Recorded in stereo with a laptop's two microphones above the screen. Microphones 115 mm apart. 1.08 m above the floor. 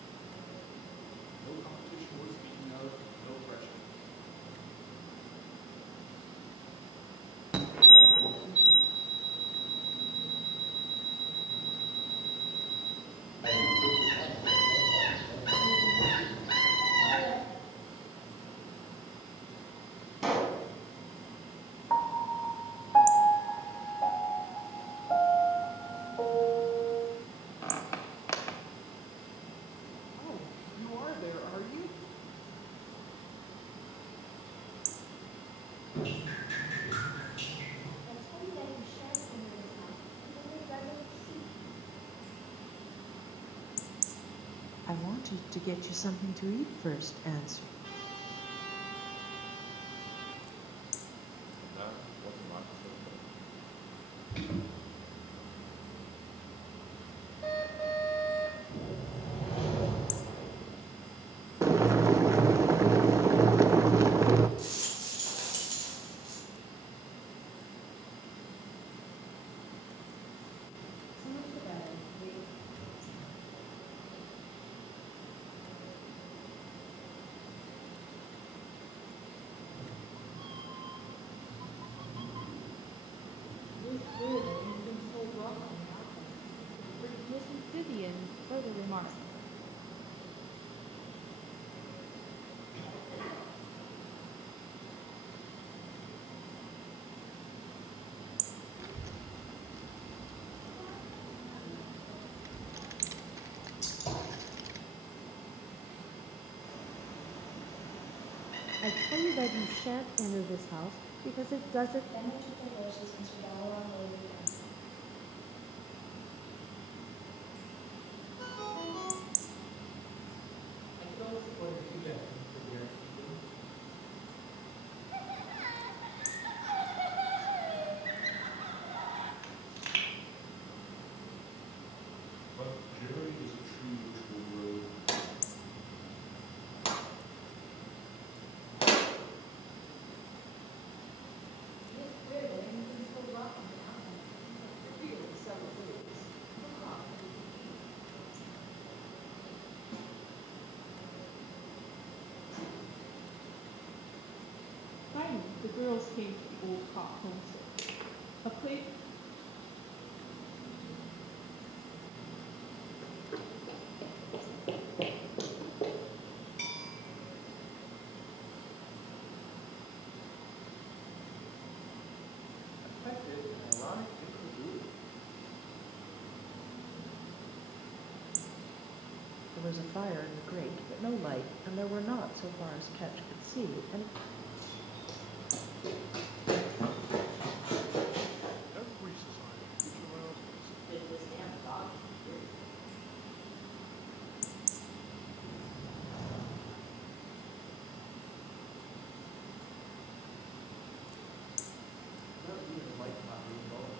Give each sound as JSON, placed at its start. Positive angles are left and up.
{"t": 1.4, "sound": "a man speaking", "side_deg": 50, "distance_m": 2.5}
{"t": 7.5, "sound": "a fire alarm", "side_deg": -10, "distance_m": 1.1}
{"t": 8.8, "sound": "an alarm clock", "side_deg": -75, "distance_m": 1.5}
{"t": 13.4, "sound": "a scream", "side_deg": 40, "distance_m": 3.0}
{"t": 20.2, "sound": "a pop", "side_deg": 0, "distance_m": 2.0}
{"t": 21.9, "sound": "a piano", "side_deg": 15, "distance_m": 1.3}
{"t": 27.6, "sound": "a squeak", "side_deg": 25, "distance_m": 0.7}
{"t": 30.2, "sound": "a woman speaking", "side_deg": 50, "distance_m": 0.6}
{"t": 35.9, "sound": "dripping", "side_deg": 55, "distance_m": 3.5}
{"t": 38.1, "sound": "a woman speaking", "side_deg": 35, "distance_m": 5.0}
{"t": 44.9, "sound": "a woman speaking", "side_deg": 30, "distance_m": 0.6}
{"t": 47.8, "sound": "a trumpet", "side_deg": 45, "distance_m": 5.5}
{"t": 51.6, "sound": "a man speaking", "side_deg": -65, "distance_m": 1.1}
{"t": 54.3, "sound": "an alarm", "side_deg": 10, "distance_m": 6.0}
{"t": 58.7, "sound": "a whoosh", "side_deg": 55, "distance_m": 2.5}
{"t": 61.6, "sound": "boiling", "side_deg": -25, "distance_m": 0.7}
{"t": 64.6, "sound": "a rattle", "side_deg": 40, "distance_m": 3.5}
{"t": 71.2, "sound": "a woman speaking", "side_deg": 60, "distance_m": 1.8}
{"t": 72.6, "sound": "breathing", "side_deg": 35, "distance_m": 4.5}
{"t": 79.6, "sound": "a cat meowing", "side_deg": -45, "distance_m": 0.5}
{"t": 83.8, "sound": "a woman speaking", "side_deg": 50, "distance_m": 2.0}
{"t": 87.3, "sound": "a woman speaking", "side_deg": -65, "distance_m": 0.6}
{"t": 92.7, "sound": "a cough", "side_deg": 20, "distance_m": 6.0}
{"t": 98.8, "sound": "a child speaking", "side_deg": -25, "distance_m": 0.9}
{"t": 103.8, "sound": "a gunshot", "side_deg": 80, "distance_m": 3.0}
{"t": 106.6, "sound": "a bird", "side_deg": 25, "distance_m": 1.5}
{"t": 108.8, "sound": "a woman speaking", "side_deg": -20, "distance_m": 0.5}
{"t": 112.1, "sound": "a woman speaking", "side_deg": 70, "distance_m": 4.5}
{"t": 118.4, "sound": "a ringtone", "side_deg": 40, "distance_m": 3.5}
{"t": 121.0, "sound": "a man speaking", "side_deg": 45, "distance_m": 2.5}
{"t": 125.1, "sound": "laughter", "side_deg": -70, "distance_m": 1.2}
{"t": 129.4, "sound": "a pop", "side_deg": -20, "distance_m": 3.0}
{"t": 132.5, "sound": "a man speaking", "side_deg": 25, "distance_m": 4.5}
{"t": 135.1, "sound": "a drawer", "side_deg": 55, "distance_m": 1.6}
{"t": 141.9, "sound": "a woman speaking", "side_deg": 55, "distance_m": 5.0}
{"t": 145.0, "sound": "a woman speaking", "side_deg": 25, "distance_m": 5.0}
{"t": 149.9, "sound": "a snare drum", "side_deg": 45, "distance_m": 2.0}
{"t": 152.5, "sound": "a microwave", "side_deg": 30, "distance_m": 5.0}
{"t": 155.1, "sound": "a woman speaking", "side_deg": 65, "distance_m": 1.0}
{"t": 157.8, "sound": "crushing", "side_deg": -55, "distance_m": 1.3}
{"t": 163.0, "sound": "running footsteps", "side_deg": 20, "distance_m": 1.0}
{"t": 166.6, "sound": "a bell", "side_deg": 85, "distance_m": 2.0}
{"t": 172.8, "sound": "a man speaking", "side_deg": 30, "distance_m": 2.0}
{"t": 179.6, "sound": "a woman speaking", "side_deg": -15, "distance_m": 1.3}
{"t": 184.2, "sound": "running footsteps", "side_deg": 10, "distance_m": 1.3}
{"t": 188.7, "sound": "a man speaking", "side_deg": -15, "distance_m": 1.0}
{"t": 190.9, "sound": "a man speaking", "side_deg": 20, "distance_m": 4.5}
{"t": 195.4, "sound": "a whoosh", "side_deg": 30, "distance_m": 0.7}
{"t": 202.4, "sound": "a man speaking", "side_deg": -20, "distance_m": 3.0}